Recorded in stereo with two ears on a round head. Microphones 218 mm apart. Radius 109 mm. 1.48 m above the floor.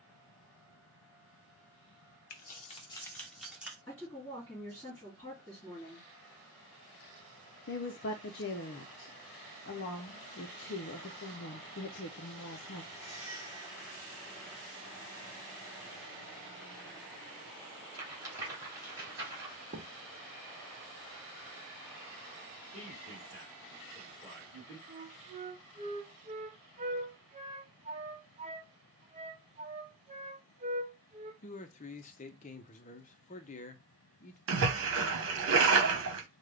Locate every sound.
2.3 s keys jangling: 45° left (ahead or behind), 0.9 m; by 3.8 s 5° right (ahead or behind), 1.5 m
3.9 s a woman speaking: 10° left (ahead or behind), 3 m
7.7 s a woman speaking: 50° left (ahead or behind), 0.6 m
12.9 s a squeak: 25° right (ahead or behind), 2 m
18.0 s a rattle: 15° right (ahead or behind), 2.5 m
19.7 s a thud: 25° right (ahead or behind), 1.3 m
22.7 s a man speaking: centre (ahead or behind), 1.9 m
24.9 s a flute: 25° right (ahead or behind), 0.8 m
31.4 s a man speaking: 30° left (ahead or behind), 0.6 m
34.5 s a splash: 60° right (ahead or behind), 1.2 m